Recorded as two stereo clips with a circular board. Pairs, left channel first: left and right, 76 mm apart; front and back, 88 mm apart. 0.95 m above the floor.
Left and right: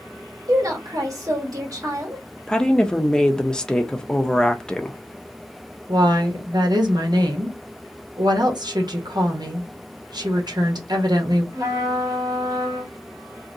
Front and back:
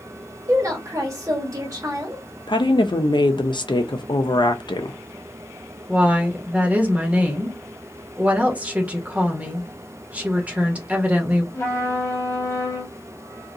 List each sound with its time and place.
0.5 s a woman speaking: 130° right, 1.5 m
2.5 s a woman speaking: 10° left, 0.6 m
5.9 s a woman speaking: 105° right, 1.0 m
11.5 s a trumpet: 60° right, 1.1 m